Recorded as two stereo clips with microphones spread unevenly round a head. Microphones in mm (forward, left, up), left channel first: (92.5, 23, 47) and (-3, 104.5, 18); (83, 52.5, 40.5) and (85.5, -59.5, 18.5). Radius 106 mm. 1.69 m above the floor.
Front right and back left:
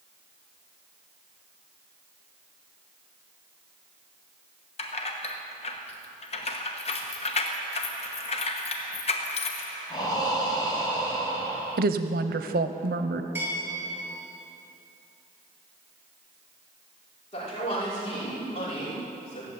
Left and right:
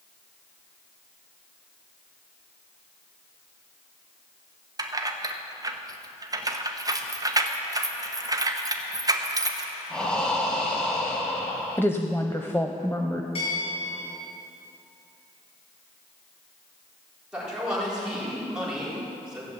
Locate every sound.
4.8 s keys jangling: 30° right, 1.2 m
9.9 s breathing: 10° left, 6 m
11.8 s a woman speaking: 170° left, 0.6 m
13.3 s a bell: 65° left, 5.5 m
17.3 s a man speaking: 5° right, 6 m